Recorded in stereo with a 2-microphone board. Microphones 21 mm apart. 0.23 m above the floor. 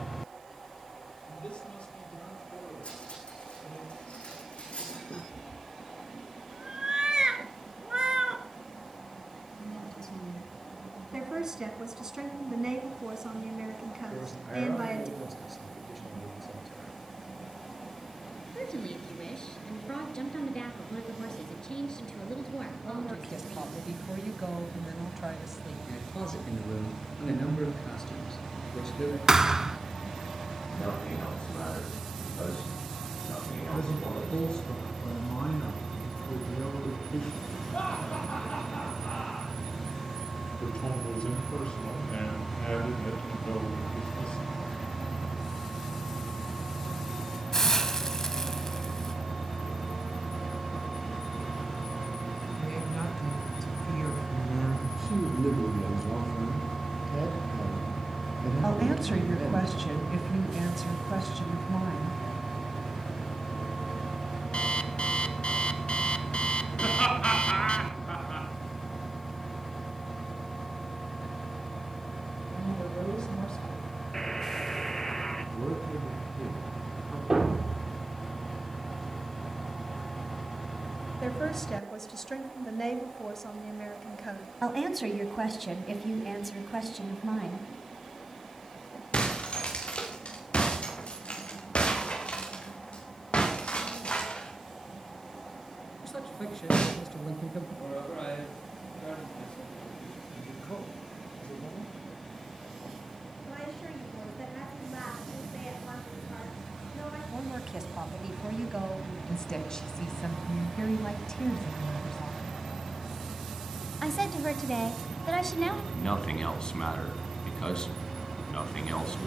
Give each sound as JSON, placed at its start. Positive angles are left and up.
{"t": 1.3, "sound": "a man speaking", "side_deg": 75, "distance_m": 6.5}
{"t": 2.8, "sound": "cutlery clinking", "side_deg": 85, "distance_m": 8.0}
{"t": 5.3, "sound": "a cat meowing", "side_deg": -40, "distance_m": 1.8}
{"t": 9.6, "sound": "a woman speaking", "side_deg": 45, "distance_m": 3.5}
{"t": 11.1, "sound": "a woman speaking", "side_deg": -25, "distance_m": 2.5}
{"t": 14.1, "sound": "a man speaking", "side_deg": -5, "distance_m": 4.0}
{"t": 18.6, "sound": "a woman speaking", "side_deg": 40, "distance_m": 3.5}
{"t": 22.8, "sound": "a woman speaking", "side_deg": -15, "distance_m": 1.2}
{"t": 25.9, "sound": "a man speaking", "side_deg": 25, "distance_m": 3.5}
{"t": 29.3, "sound": "a thud", "side_deg": -30, "distance_m": 0.6}
{"t": 30.7, "sound": "a man speaking", "side_deg": 75, "distance_m": 9.0}
{"t": 33.5, "sound": "a man speaking", "side_deg": 60, "distance_m": 2.5}
{"t": 37.7, "sound": "laughter", "side_deg": 75, "distance_m": 8.5}
{"t": 40.6, "sound": "a man speaking", "side_deg": 70, "distance_m": 6.0}
{"t": 47.5, "sound": "a hiss", "side_deg": 30, "distance_m": 1.7}
{"t": 52.6, "sound": "a woman speaking", "side_deg": 15, "distance_m": 2.5}
{"t": 54.9, "sound": "a man speaking", "side_deg": -15, "distance_m": 3.5}
{"t": 58.6, "sound": "a woman speaking", "side_deg": 0, "distance_m": 1.4}
{"t": 64.5, "sound": "an alarm clock", "side_deg": 65, "distance_m": 0.9}
{"t": 66.8, "sound": "laughter", "side_deg": 35, "distance_m": 3.5}
{"t": 72.5, "sound": "a woman speaking", "side_deg": 50, "distance_m": 8.5}
{"t": 74.1, "sound": "a buzzer", "side_deg": 15, "distance_m": 1.0}
{"t": 75.5, "sound": "a man speaking", "side_deg": -30, "distance_m": 2.0}
{"t": 77.3, "sound": "a thud", "side_deg": -20, "distance_m": 3.0}
{"t": 81.2, "sound": "a woman speaking", "side_deg": 20, "distance_m": 1.3}
{"t": 84.6, "sound": "a woman speaking", "side_deg": 0, "distance_m": 1.7}
{"t": 89.1, "sound": "breaking glass", "side_deg": 70, "distance_m": 4.5}
{"t": 96.0, "sound": "a man speaking", "side_deg": 20, "distance_m": 2.5}
{"t": 97.8, "sound": "a man speaking", "side_deg": 65, "distance_m": 5.5}
{"t": 100.3, "sound": "a man speaking", "side_deg": 85, "distance_m": 10.0}
{"t": 103.5, "sound": "a woman speaking", "side_deg": 5, "distance_m": 4.5}
{"t": 107.3, "sound": "a woman speaking", "side_deg": -35, "distance_m": 1.2}
{"t": 109.3, "sound": "a woman speaking", "side_deg": 35, "distance_m": 1.2}
{"t": 114.0, "sound": "a woman speaking", "side_deg": 15, "distance_m": 0.9}
{"t": 115.9, "sound": "a man speaking", "side_deg": 45, "distance_m": 1.9}